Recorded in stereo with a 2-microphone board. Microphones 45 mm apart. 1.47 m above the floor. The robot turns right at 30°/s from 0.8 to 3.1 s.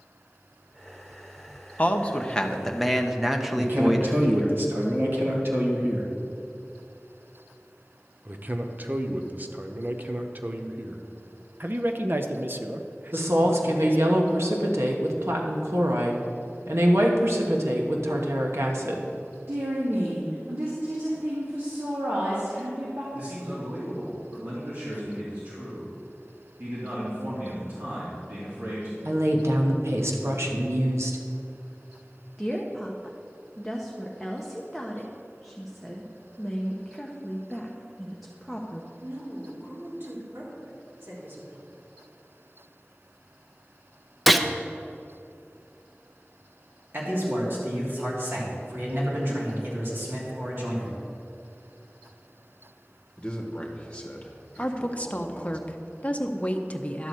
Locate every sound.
1.8 s a man speaking: 145° left, 0.8 m; by 4.5 s 175° right, 0.8 m
3.5 s a man speaking: 50° right (ahead or behind), 1.8 m
8.2 s a man speaking: 40° right (ahead or behind), 0.7 m
11.6 s a man speaking: 50° right (ahead or behind), 0.6 m
13.1 s a woman speaking: 75° right (ahead or behind), 1.0 m
19.5 s a woman speaking: 65° right (ahead or behind), 2 m
23.1 s a man speaking: 55° right (ahead or behind), 2.5 m
29.1 s a woman speaking: 70° right (ahead or behind), 1.1 m
32.4 s a woman speaking: 5° left (ahead or behind), 0.7 m
39.0 s a woman speaking: 55° right (ahead or behind), 3 m
44.3 s a gunshot: centre (ahead or behind), 0.5 m
46.9 s a man speaking: 50° right (ahead or behind), 3 m
53.2 s a man speaking: 25° left (ahead or behind), 1.3 m
54.6 s a woman speaking: 30° left (ahead or behind), 0.7 m